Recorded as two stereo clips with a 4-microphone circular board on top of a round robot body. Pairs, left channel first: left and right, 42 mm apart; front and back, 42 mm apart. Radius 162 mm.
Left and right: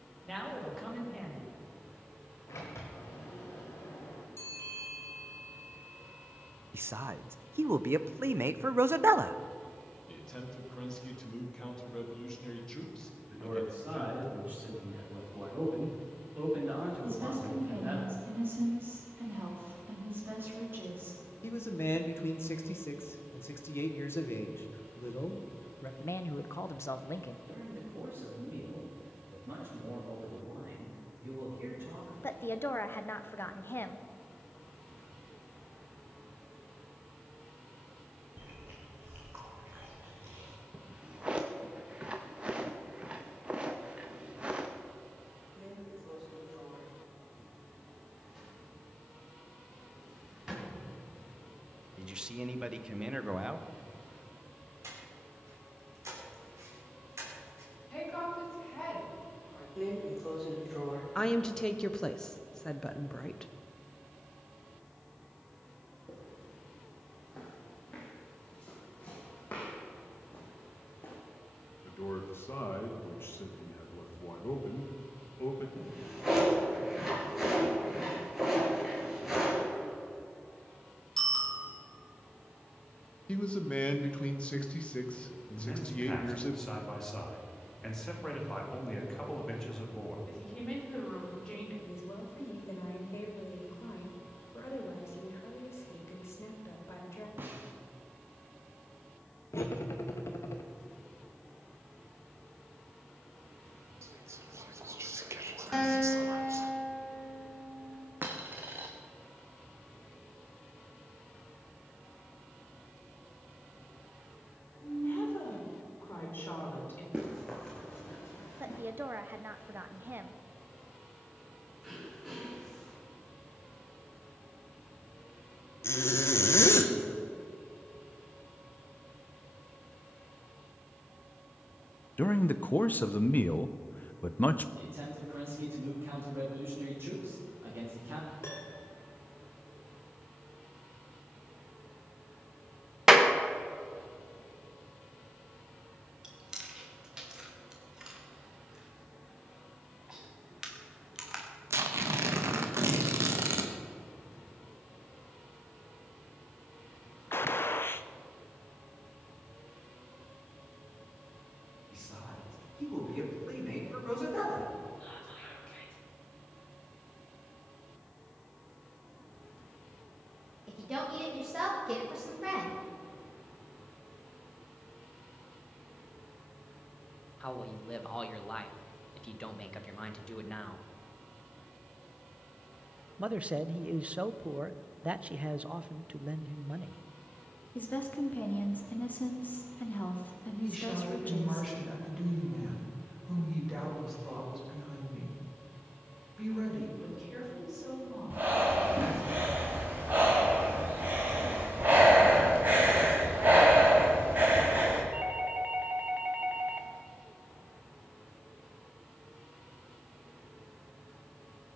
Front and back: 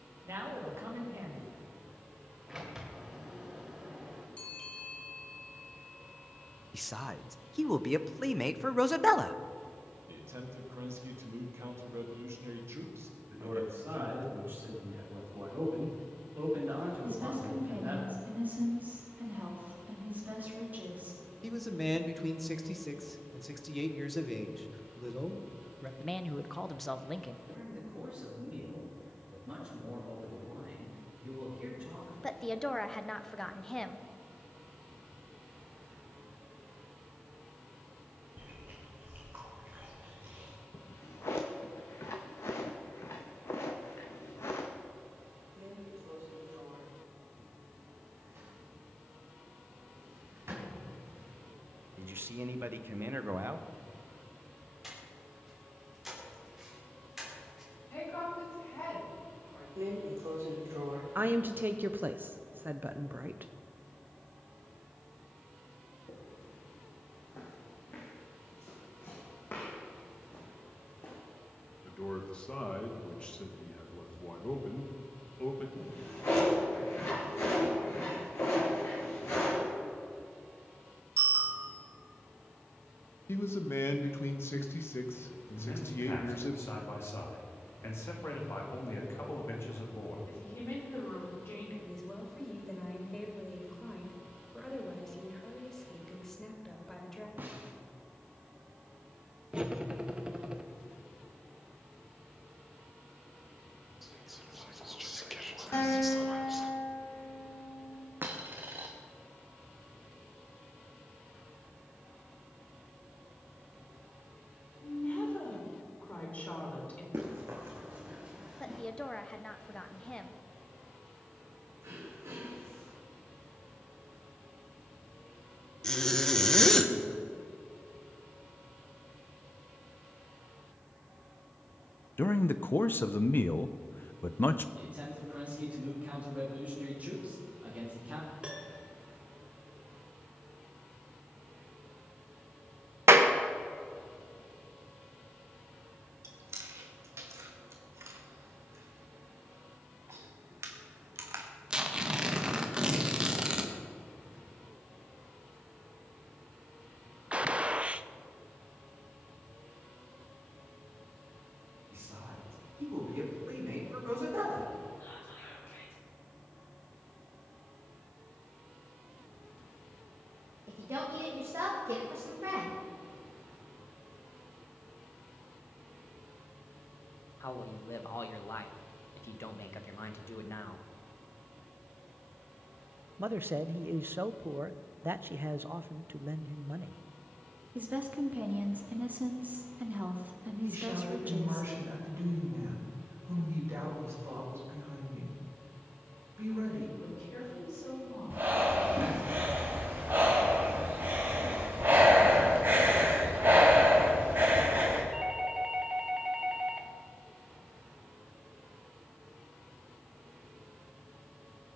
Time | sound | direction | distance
0.2 | a man speaking | 175° right | 3 m
2.5 | a sliding door | 105° left | 1.2 m
4.4 | a bell | 65° left | 1.8 m
6.7 | a man speaking | 90° right | 0.7 m
10.1 | a man speaking | 165° left | 1.9 m
13.3 | a man speaking | 145° right | 3.5 m
17.0 | a woman speaking | 130° right | 3 m
21.4 | a man speaking | 90° left | 1.5 m
26.0 | a man speaking | 85° left | 0.7 m
27.5 | a man speaking | 125° right | 5.5 m
32.2 | a woman speaking | 80° left | 1.0 m
38.4 | chewing | 135° right | 1.2 m
40.7 | a drawer | 25° right | 0.5 m
45.6 | a drawer | 170° right | 4.5 m
52.0 | a man speaking | 160° right | 1.0 m
54.8 | breathing | 95° right | 3 m
57.9 | a woman speaking | 10° left | 6 m
59.8 | a drawer | straight behind | 1.3 m
61.1 | a woman speaking | 160° left | 0.8 m
66.1 | footsteps | 5° left | 3 m
71.8 | a man speaking | 65° left | 2.0 m
75.8 | a drawer | 5° right | 5 m
81.2 | a bicycle bell | 175° left | 2.5 m
83.3 | a man speaking | 25° left | 1.3 m
85.6 | a man speaking | 15° left | 3 m
90.3 | a woman speaking | 20° left | 4.5 m
91.8 | a woman speaking | 75° left | 2.5 m
97.4 | a snare drum | 135° right | 1.2 m
99.5 | cutlery clinking | 110° left | 0.7 m
104.0 | whispering | 90° right | 1.2 m
105.7 | a guitar | straight ahead | 4 m
108.2 | a dropped coin | 135° right | 0.8 m
114.8 | a woman speaking | 50° left | 4 m
117.1 | running footsteps | 160° right | 1.7 m
118.6 | a woman speaking | 65° right | 0.9 m
121.8 | throat clearing | 175° right | 3.5 m
125.8 | a zipper | 75° left | 1.1 m
132.2 | a man speaking | 40° left | 0.5 m
134.8 | a man speaking | 120° right | 2.5 m
138.4 | a piano | 120° left | 1.0 m
143.1 | a clap | 170° right | 1.0 m
146.2 | chewing | 165° right | 1.0 m
151.7 | tearing paper | 110° right | 1.2 m
157.3 | a gunshot | 120° left | 0.5 m
161.9 | a man speaking | 160° right | 5 m
165.0 | whispering | 20° left | 5 m
170.7 | a woman speaking | 165° right | 2.0 m
177.4 | a man speaking | 20° left | 1.0 m
183.2 | a man speaking | 150° right | 0.5 m
187.8 | a woman speaking | 135° left | 1.1 m
190.6 | a woman speaking | 170° right | 4.5 m
197.0 | a woman speaking | 5° right | 6.5 m
198.3 | breathing | 140° right | 2 m
205.1 | a doorbell | 110° right | 1.6 m